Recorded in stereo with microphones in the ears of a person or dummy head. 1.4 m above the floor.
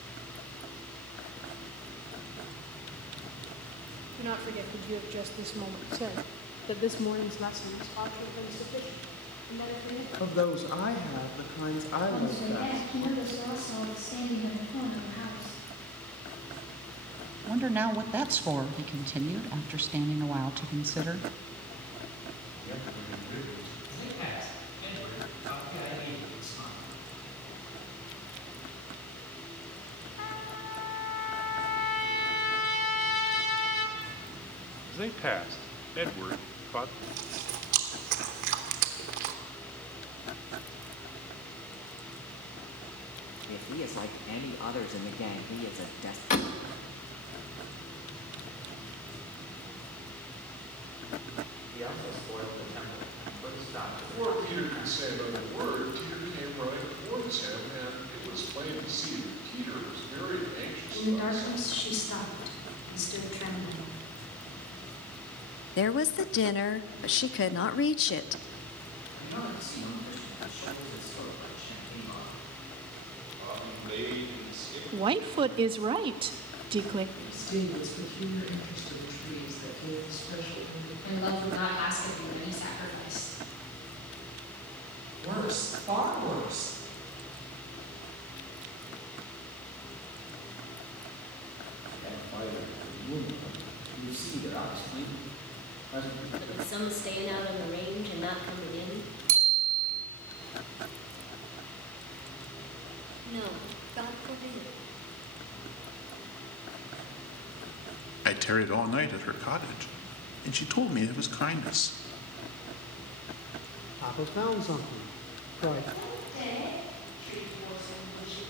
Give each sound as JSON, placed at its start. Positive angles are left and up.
{"t": 4.2, "sound": "a woman speaking", "side_deg": -45, "distance_m": 1.7}
{"t": 10.2, "sound": "a woman speaking", "side_deg": 65, "distance_m": 1.0}
{"t": 12.1, "sound": "a woman speaking", "side_deg": 60, "distance_m": 3.5}
{"t": 17.5, "sound": "a woman speaking", "side_deg": -5, "distance_m": 0.6}
{"t": 22.6, "sound": "a man speaking", "side_deg": 30, "distance_m": 5.5}
{"t": 23.9, "sound": "a man speaking", "side_deg": 65, "distance_m": 8.5}
{"t": 30.2, "sound": "a trumpet", "side_deg": 35, "distance_m": 1.0}
{"t": 34.9, "sound": "a man speaking", "side_deg": 5, "distance_m": 0.6}
{"t": 37.0, "sound": "chewing", "side_deg": -60, "distance_m": 1.0}
{"t": 43.5, "sound": "a man speaking", "side_deg": 65, "distance_m": 0.8}
{"t": 46.3, "sound": "a door slam", "side_deg": 40, "distance_m": 1.0}
{"t": 51.7, "sound": "a man speaking", "side_deg": 5, "distance_m": 4.5}
{"t": 54.0, "sound": "a man speaking", "side_deg": -15, "distance_m": 5.0}
{"t": 60.9, "sound": "a woman speaking", "side_deg": 85, "distance_m": 4.5}
{"t": 65.8, "sound": "a woman speaking", "side_deg": 55, "distance_m": 0.5}
{"t": 69.1, "sound": "a man speaking", "side_deg": 90, "distance_m": 5.5}
{"t": 73.4, "sound": "a man speaking", "side_deg": -30, "distance_m": 6.0}
{"t": 74.9, "sound": "a woman speaking", "side_deg": -25, "distance_m": 0.6}
{"t": 77.2, "sound": "a woman speaking", "side_deg": 85, "distance_m": 9.0}
{"t": 81.0, "sound": "a woman speaking", "side_deg": 85, "distance_m": 9.0}
{"t": 85.2, "sound": "a woman speaking", "side_deg": -20, "distance_m": 6.0}
{"t": 91.9, "sound": "a man speaking", "side_deg": 25, "distance_m": 3.5}
{"t": 96.4, "sound": "a woman speaking", "side_deg": 50, "distance_m": 2.0}
{"t": 99.3, "sound": "a bicycle bell", "side_deg": -65, "distance_m": 6.0}
{"t": 103.2, "sound": "a woman speaking", "side_deg": -40, "distance_m": 1.8}
{"t": 108.2, "sound": "a man speaking", "side_deg": 70, "distance_m": 0.9}
{"t": 114.0, "sound": "a man speaking", "side_deg": 60, "distance_m": 0.9}
{"t": 115.9, "sound": "a woman speaking", "side_deg": 80, "distance_m": 5.0}